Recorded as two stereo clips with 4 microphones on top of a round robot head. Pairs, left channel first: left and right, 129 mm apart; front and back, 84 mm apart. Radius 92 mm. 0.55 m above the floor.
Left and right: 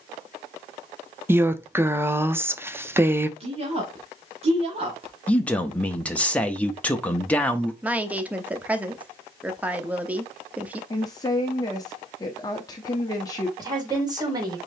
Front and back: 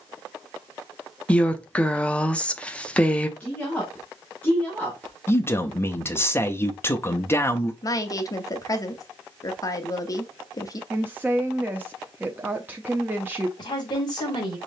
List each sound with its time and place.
1.3 s a woman speaking: 50° right, 0.6 m
3.4 s a woman speaking: 70° right, 1.3 m
5.3 s a man speaking: 20° left, 0.7 m
7.8 s a woman speaking: 15° right, 0.9 m
10.9 s a woman speaking: 130° left, 0.8 m
13.6 s a woman speaking: 35° right, 2.5 m